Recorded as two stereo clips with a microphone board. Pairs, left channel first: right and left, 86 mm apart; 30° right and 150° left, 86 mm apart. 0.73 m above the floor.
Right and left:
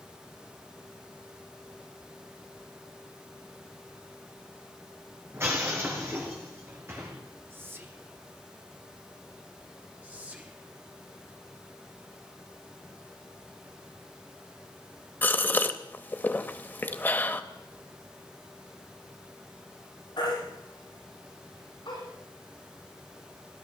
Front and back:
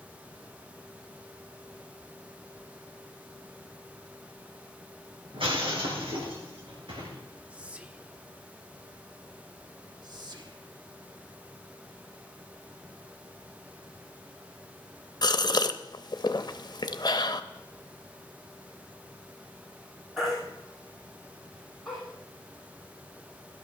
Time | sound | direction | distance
5.3 | breaking glass | 150° left | 3.5 m
7.5 | whispering | 100° left | 0.5 m
10.0 | whispering | 160° left | 1.4 m
15.2 | a gasp | 30° right | 0.6 m
20.2 | a baby crying | 115° right | 8.5 m